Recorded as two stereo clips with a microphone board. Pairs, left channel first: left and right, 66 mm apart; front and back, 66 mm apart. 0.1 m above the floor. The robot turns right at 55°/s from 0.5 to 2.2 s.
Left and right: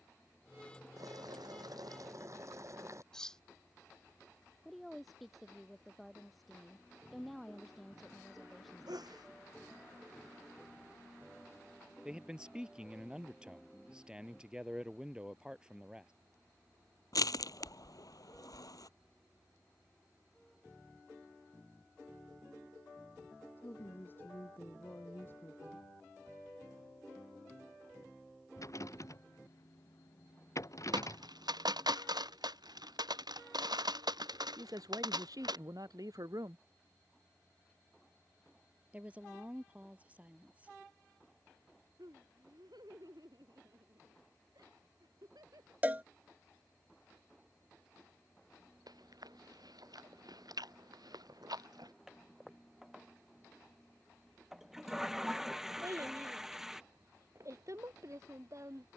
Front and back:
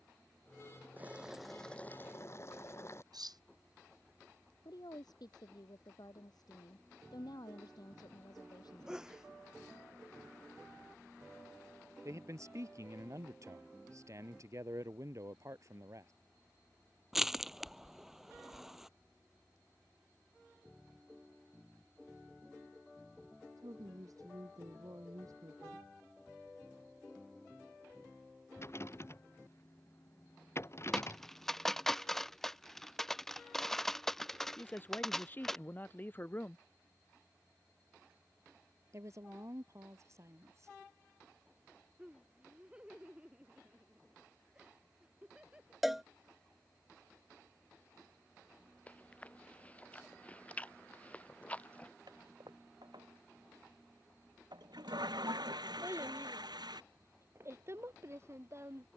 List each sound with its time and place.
1.0 s boiling: 115° right; by 3.0 s 50° right
3.1 s cutlery clinking: 170° left
4.7 s a woman speaking: straight ahead
8.9 s a sneeze: 100° right
12.1 s a man speaking: 160° right
17.1 s crushing: 95° left
23.6 s a woman speaking: 150° left
28.6 s a rattle: 50° left
30.9 s a dropped coin: 85° right
34.6 s a man speaking: 65° right
38.9 s a woman speaking: 150° right
42.0 s laughter: 105° right
45.8 s a cowbell: 100° right
48.9 s chewing: 70° right
52.1 s a toilet flushing: 175° right
55.8 s a child speaking: 130° right